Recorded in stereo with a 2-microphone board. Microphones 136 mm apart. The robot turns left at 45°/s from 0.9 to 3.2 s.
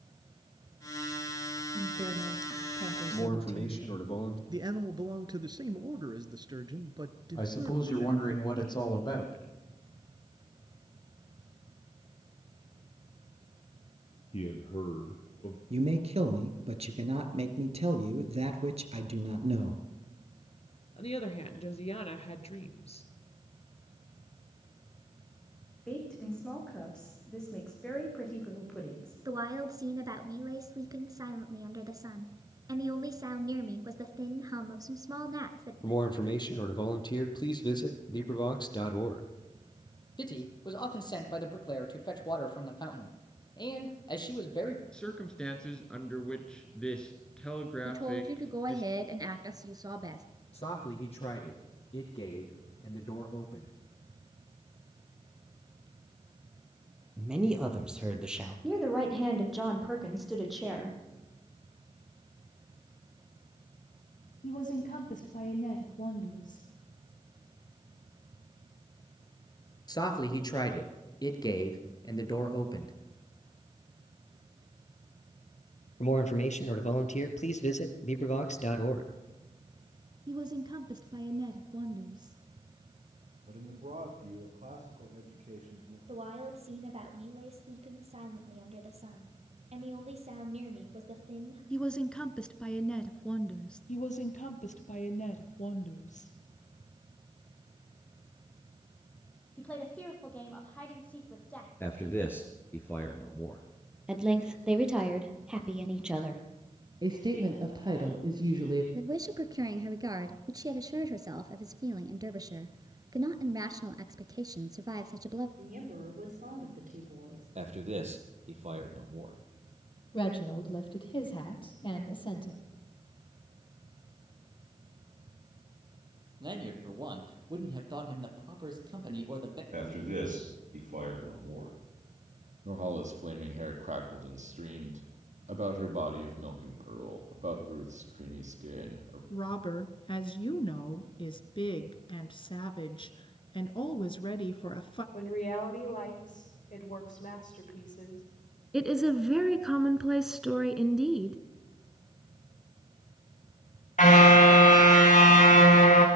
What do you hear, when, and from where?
1.7 s a woman speaking: 20° right, 2.5 m; by 3.9 s 85° right, 2.5 m
3.1 s a man speaking: 40° left (ahead or behind), 5.5 m; by 4.4 s 45° left (ahead or behind), 5.5 m
4.5 s a man speaking: 30° right (ahead or behind), 1.4 m
7.3 s a man speaking: 30° left (ahead or behind), 4.5 m
14.3 s a man speaking: 50° left (ahead or behind), 2 m
15.7 s a man speaking: 50° right (ahead or behind), 2.5 m
21.0 s a woman speaking: 50° left (ahead or behind), 2.5 m
25.9 s a woman speaking: 5° left (ahead or behind), 8 m
29.2 s a woman speaking: 30° right (ahead or behind), 1.8 m
35.8 s a man speaking: 30° left (ahead or behind), 3 m
40.2 s a man speaking: 30° left (ahead or behind), 3.5 m
44.9 s a man speaking: 5° left (ahead or behind), 1.9 m
47.9 s a woman speaking: 30° right (ahead or behind), 1.9 m
50.5 s a man speaking: 50° left (ahead or behind), 4.5 m
57.2 s a man speaking: 5° right (ahead or behind), 3.5 m
58.6 s a woman speaking: centre (ahead or behind), 5.5 m
64.4 s a woman speaking: 65° left (ahead or behind), 6 m
69.9 s a man speaking: 30° left (ahead or behind), 3 m
76.0 s a man speaking: 60° left (ahead or behind), 3 m
80.3 s a woman speaking: 35° right (ahead or behind), 1.3 m
83.5 s a man speaking: 65° right (ahead or behind), 6 m
86.1 s a woman speaking: 55° right (ahead or behind), 4 m
91.7 s a woman speaking: 5° left (ahead or behind), 1.2 m
93.9 s a woman speaking: 65° left (ahead or behind), 3 m
99.6 s a woman speaking: 10° left (ahead or behind), 4.5 m
101.8 s a man speaking: 15° left (ahead or behind), 2.0 m
104.1 s a woman speaking: 5° right (ahead or behind), 3 m
107.0 s a woman speaking: 35° right (ahead or behind), 2.5 m
108.9 s a woman speaking: 30° right (ahead or behind), 1.6 m
115.6 s a woman speaking: 80° right, 10 m
117.5 s a man speaking: 55° right (ahead or behind), 3 m
120.1 s a woman speaking: 40° left (ahead or behind), 4.5 m
126.4 s a man speaking: 35° right (ahead or behind), 4 m
129.7 s a man speaking: 80° right, 8 m
132.7 s a man speaking: 65° right (ahead or behind), 4 m
139.3 s a woman speaking: 40° left (ahead or behind), 1.6 m
145.1 s a woman speaking: 70° left (ahead or behind), 6.5 m
148.7 s a woman speaking: 5° right (ahead or behind), 1.1 m
154.0 s a car horn: 65° left (ahead or behind), 4 m